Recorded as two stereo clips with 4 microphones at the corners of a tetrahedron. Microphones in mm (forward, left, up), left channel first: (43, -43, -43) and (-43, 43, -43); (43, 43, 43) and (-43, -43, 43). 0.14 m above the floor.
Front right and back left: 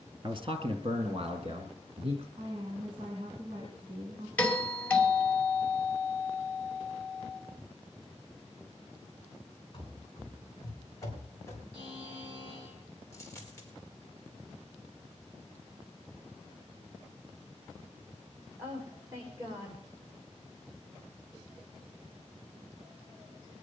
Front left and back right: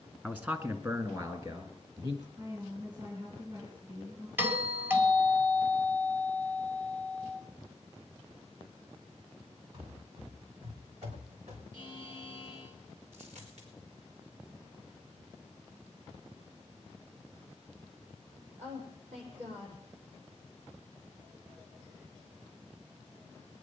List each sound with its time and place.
0.2 s a man speaking: 150° left, 1.6 m; by 2.3 s 175° left, 4.5 m
2.4 s a woman speaking: 175° left, 3.5 m
4.4 s a doorbell: 95° right, 2 m
9.7 s running footsteps: 100° right, 7 m; by 11.6 s 115° right, 4.5 m
11.7 s a buzzer: 175° left, 4.5 m
13.1 s a dropped coin: 110° right, 4 m
18.6 s a woman speaking: 160° right, 7 m